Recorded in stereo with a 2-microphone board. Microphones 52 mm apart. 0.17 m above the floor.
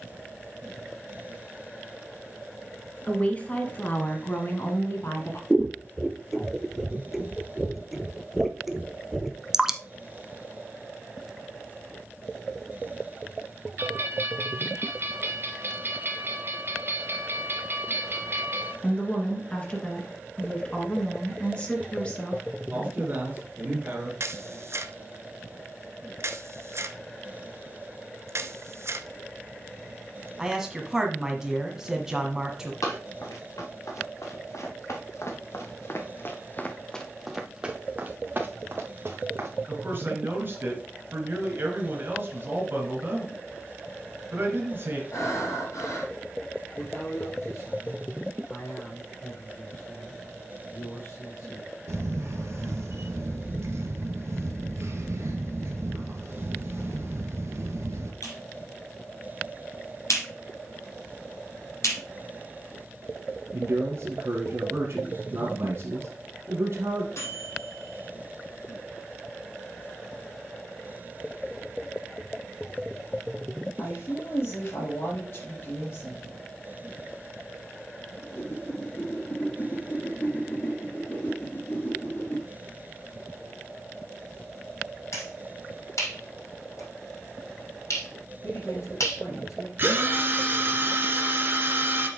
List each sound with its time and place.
3.1 s a woman speaking: 25° left (ahead or behind), 2.0 m; by 5.4 s 50° left (ahead or behind), 1.7 m
5.5 s scissors: centre (ahead or behind), 0.7 m
9.5 s dripping: 10° right (ahead or behind), 0.6 m
13.8 s a bell: 50° right (ahead or behind), 1.1 m
18.8 s a woman speaking: 20° left (ahead or behind), 2 m
22.7 s a man speaking: 30° right (ahead or behind), 3 m
24.2 s a camera shutter: 60° right (ahead or behind), 0.7 m
30.4 s a man speaking: 10° right (ahead or behind), 1.3 m
32.8 s running footsteps: 85° left, 4.5 m; by 39.5 s 55° right (ahead or behind), 2.5 m
39.7 s a man speaking: 45° right (ahead or behind), 2.5 m
45.1 s breathing: 80° left, 4.5 m
46.7 s a man speaking: 65° left (ahead or behind), 4 m
51.9 s a camera shutter: 60° right (ahead or behind), 1.8 m
58.2 s a clap: 75° left (ahead or behind), 5.5 m
63.5 s a man speaking: 55° right (ahead or behind), 2 m
67.2 s a microwave: 65° left (ahead or behind), 4 m
73.8 s a woman speaking: 50° left (ahead or behind), 5 m
78.1 s a whoosh: 40° left (ahead or behind), 2 m
85.1 s a finger snap: 70° left (ahead or behind), 5 m
88.4 s a woman speaking: 70° left (ahead or behind), 4 m
89.8 s a drill: 45° right (ahead or behind), 1.8 m